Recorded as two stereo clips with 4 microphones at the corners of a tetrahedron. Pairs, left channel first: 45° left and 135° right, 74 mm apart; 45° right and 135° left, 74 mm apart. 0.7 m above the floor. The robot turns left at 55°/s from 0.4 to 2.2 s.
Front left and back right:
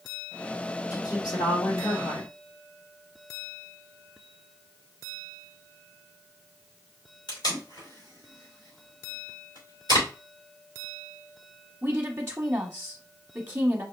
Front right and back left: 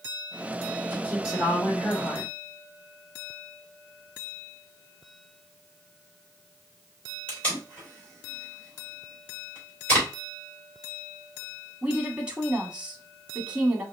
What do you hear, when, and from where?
0.9 s a woman speaking: 80° left, 2.5 m; by 2.3 s 10° left, 2.5 m
7.3 s tape being pulled: 30° left, 2.5 m
11.8 s a woman speaking: 165° right, 0.9 m